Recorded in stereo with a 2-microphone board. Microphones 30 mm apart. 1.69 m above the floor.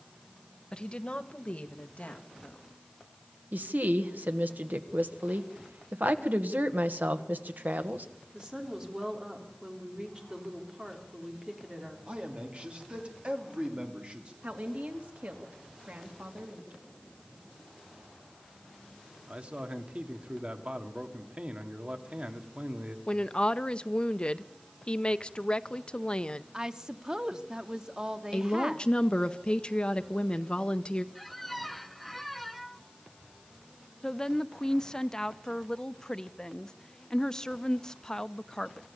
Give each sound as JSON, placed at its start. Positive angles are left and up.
{"t": 0.7, "sound": "a woman speaking", "side_deg": 30, "distance_m": 1.0}
{"t": 3.5, "sound": "a woman speaking", "side_deg": -75, "distance_m": 1.5}
{"t": 8.3, "sound": "a woman speaking", "side_deg": -25, "distance_m": 3.5}
{"t": 12.1, "sound": "a man speaking", "side_deg": -40, "distance_m": 3.0}
{"t": 14.4, "sound": "a woman speaking", "side_deg": -70, "distance_m": 3.0}
{"t": 19.3, "sound": "a man speaking", "side_deg": -50, "distance_m": 1.6}
{"t": 23.1, "sound": "a woman speaking", "side_deg": 35, "distance_m": 0.6}
{"t": 26.5, "sound": "a woman speaking", "side_deg": -25, "distance_m": 1.0}
{"t": 28.3, "sound": "a woman speaking", "side_deg": 35, "distance_m": 0.7}
{"t": 31.1, "sound": "a squeak", "side_deg": 5, "distance_m": 0.8}
{"t": 34.0, "sound": "a woman speaking", "side_deg": 20, "distance_m": 0.5}